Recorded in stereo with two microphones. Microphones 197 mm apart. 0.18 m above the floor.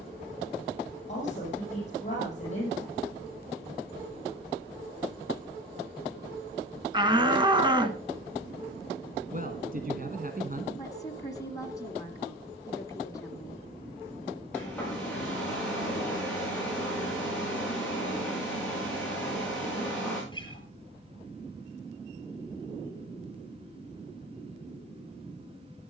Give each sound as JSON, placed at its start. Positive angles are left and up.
{"t": 1.1, "sound": "a woman speaking", "side_deg": 35, "distance_m": 7.5}
{"t": 6.9, "sound": "a shout", "side_deg": -20, "distance_m": 1.4}
{"t": 9.3, "sound": "a man speaking", "side_deg": -45, "distance_m": 1.4}
{"t": 10.8, "sound": "a woman speaking", "side_deg": 15, "distance_m": 1.7}
{"t": 14.5, "sound": "a hair dryer", "side_deg": 5, "distance_m": 7.5}
{"t": 20.3, "sound": "a guitar", "side_deg": 25, "distance_m": 4.0}